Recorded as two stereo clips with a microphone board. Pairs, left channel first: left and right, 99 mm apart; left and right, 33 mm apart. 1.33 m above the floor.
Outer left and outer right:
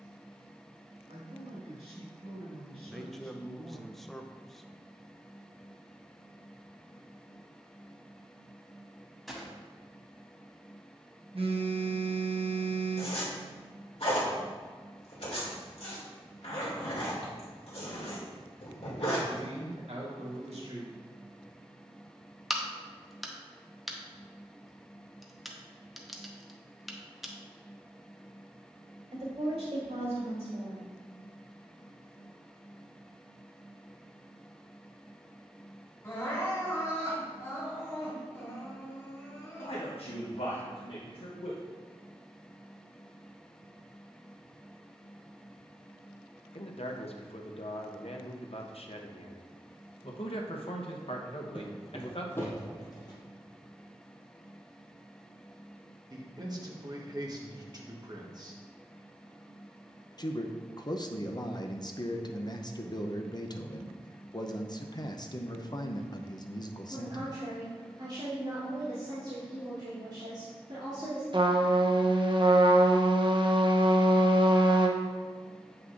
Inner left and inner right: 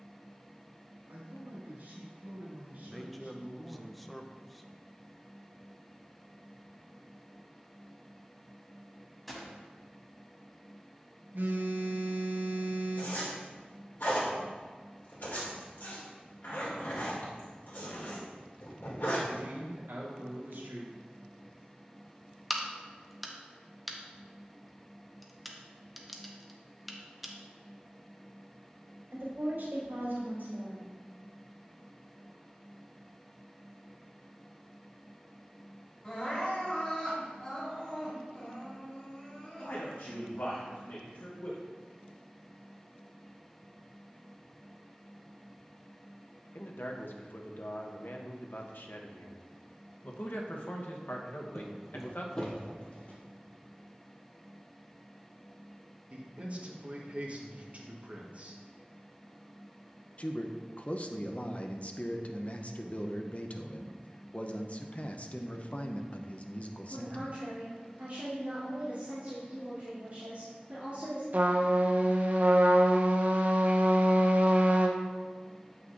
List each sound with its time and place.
1.1 s a man speaking: 70° right (ahead or behind), 2 m
2.8 s a man speaking: centre (ahead or behind), 0.5 m
9.3 s a gunshot: centre (ahead or behind), 1.3 m
11.3 s a phone buzzing: 60° right (ahead or behind), 0.7 m
13.0 s a zipper: 65° left (ahead or behind), 2 m
19.3 s a man speaking: 80° right, 1.6 m
22.5 s a crack: centre (ahead or behind), 0.7 m
29.1 s a woman speaking: 85° right, 2.5 m
36.0 s crying: 25° left (ahead or behind), 2 m
39.6 s a man speaking: 65° left (ahead or behind), 1.0 m
46.5 s a man speaking: 70° left (ahead or behind), 0.7 m
50.0 s a man speaking: 65° left (ahead or behind), 0.9 m
51.5 s footsteps: 15° right (ahead or behind), 1.4 m; by 53.2 s 45° left (ahead or behind), 2.5 m
56.1 s a man speaking: 40° right (ahead or behind), 1.2 m
60.2 s a man speaking: 40° left (ahead or behind), 0.6 m
66.9 s a woman speaking: 45° right (ahead or behind), 3 m
71.3 s a trumpet: 50° right (ahead or behind), 0.6 m